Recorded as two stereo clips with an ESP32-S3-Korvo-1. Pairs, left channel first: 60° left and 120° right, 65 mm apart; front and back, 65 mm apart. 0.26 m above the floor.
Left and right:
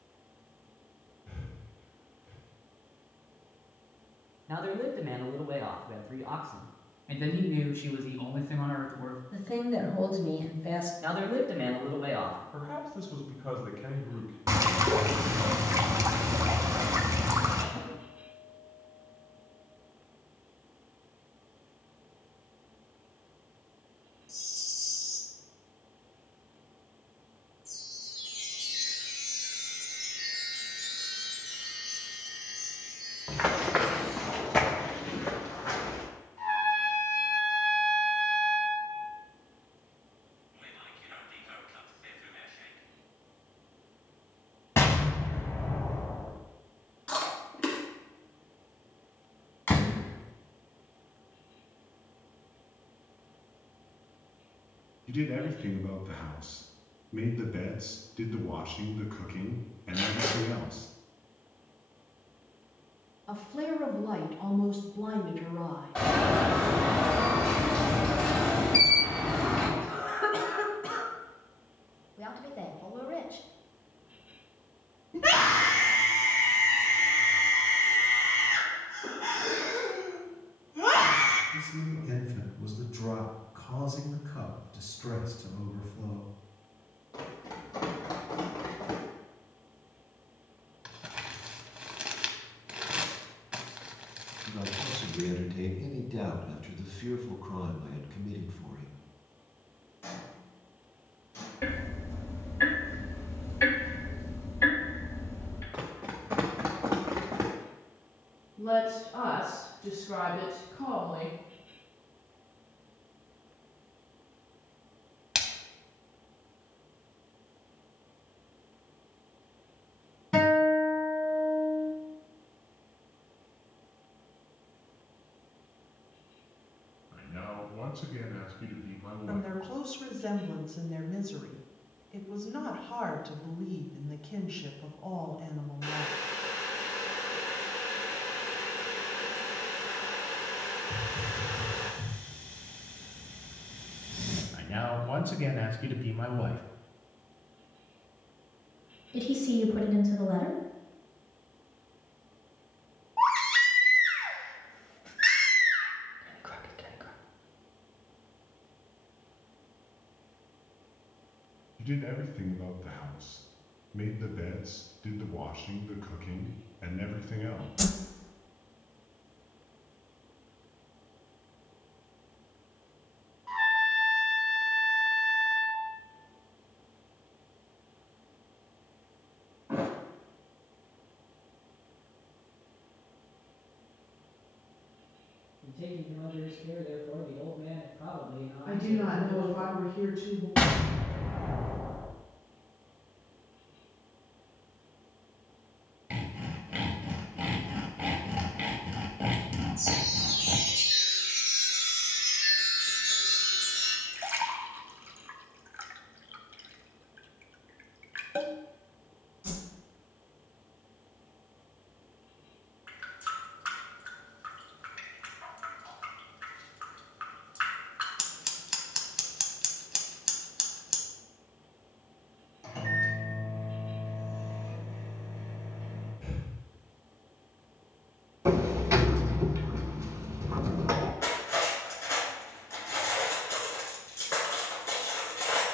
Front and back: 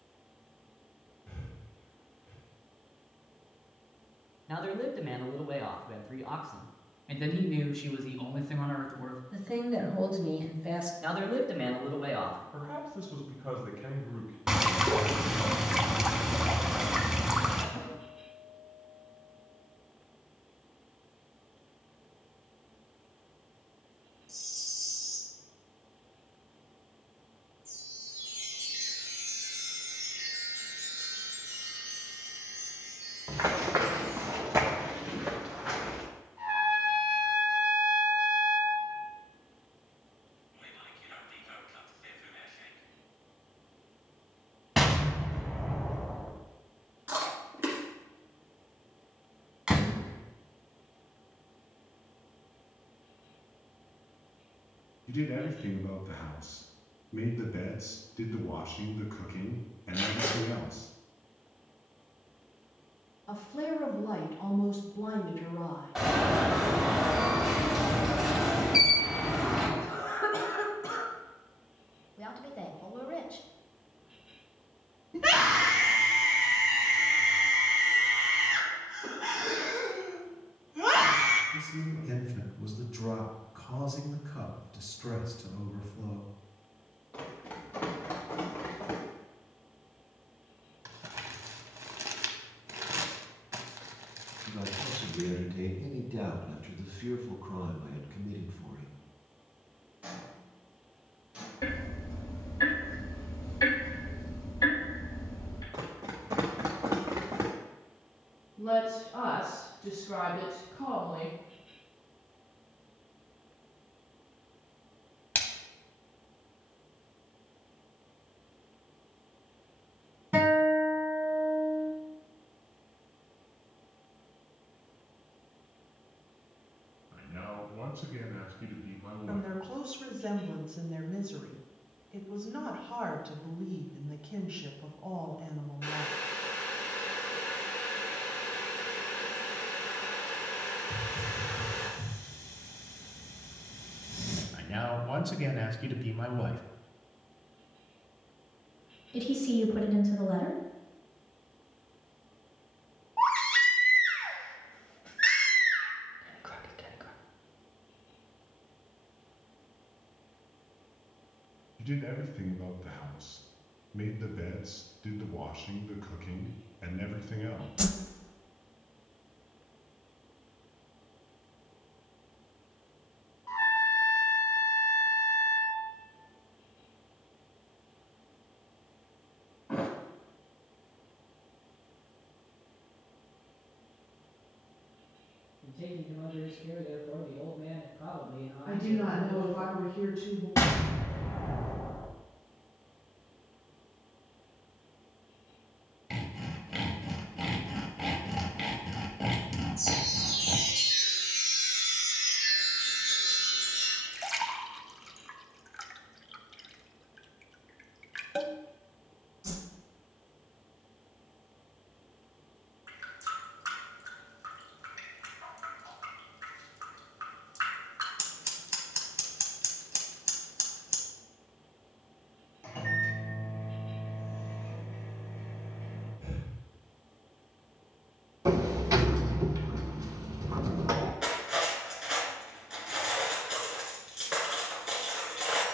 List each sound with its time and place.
1.3 s breathing: 25° left, 1.6 m
4.5 s a man speaking: 95° right, 1.4 m
7.1 s a man speaking: 85° left, 1.3 m
9.3 s a woman speaking: 115° left, 1.4 m
11.0 s a man speaking: 135° right, 1.0 m
12.5 s a man speaking: 150° left, 1.1 m
14.5 s a bird: 100° right, 0.7 m
17.8 s a guitar: 10° right, 1.0 m
24.3 s a rattle: 85° left, 3 m
27.6 s a chime: 150° left, 1.5 m
33.3 s running footsteps: 170° left, 1.7 m; by 36.0 s 100° left, 2 m
36.4 s a trumpet: 120° left, 2.5 m
40.5 s whispering: 75° right, 1.4 m
44.8 s an explosion: 95° left, 1.2 m
47.1 s chewing: 130° left, 2.0 m
49.7 s a door slam: 110° left, 1.5 m
55.1 s a man speaking: 15° right, 1.7 m
59.9 s tape being pulled: 10° left, 1.2 m
63.3 s a woman speaking: 15° right, 1.6 m
66.0 s an alarm: 105° left, 2 m
69.8 s a cough: 5° right, 1.5 m
72.2 s a woman speaking: 45° left, 1.2 m
75.1 s a scream: 110° left, 2.5 m
81.5 s a man speaking: 90° left, 3 m
87.1 s running footsteps: 70° left, 3 m; by 89.0 s 50° left, 3 m
90.8 s crumpling: 170° left, 0.6 m
94.5 s a man speaking: 140° left, 1.5 m
100.0 s footsteps: 115° left, 2 m; by 101.5 s 110° left, 4 m
101.6 s ticking: 15° left, 1.6 m
105.7 s running footsteps: 165° left, 1.4 m; by 107.5 s 150° right, 1.5 m
108.6 s a woman speaking: 80° left, 2.5 m
115.3 s a splash: 40° right, 0.7 m
120.3 s a guitar: 135° left, 3 m
127.1 s a man speaking: 135° left, 2.5 m
129.3 s a woman speaking: 130° left, 1.2 m
135.8 s boiling: 50° left, 2.5 m
140.9 s a hiss: straight ahead, 1.0 m
144.5 s a man speaking: 85° left, 1.0 m
149.1 s a woman speaking: 85° left, 3 m
153.2 s a baby crying: 15° left, 0.8 m
156.2 s whispering: 135° right, 1.0 m
161.8 s a man speaking: 110° left, 1.1 m
167.8 s a whoosh: 145° left, 0.8 m
173.5 s a trumpet: 35° right, 0.5 m
179.7 s a thud: 70° right, 1.2 m
185.6 s a man speaking: 95° left, 3 m
188.7 s a woman speaking: 75° left, 3 m
190.6 s an explosion: 10° right, 1.5 m
196.1 s sawing: 90° right, 1.0 m
199.8 s a chime: 105° left, 3.5 m
204.1 s a splash: 95° right, 0.6 m
209.4 s a whoosh: 175° right, 1.2 m
212.9 s a running tap: 175° left, 1.7 m
218.2 s scissors: 160° left, 0.9 m
222.6 s a microwave: 60° left, 3 m
226.2 s breathing: 145° left, 1.1 m
228.4 s a sliding door: 160° right, 0.6 m
231.2 s cutlery clinking: 105° left, 1.8 m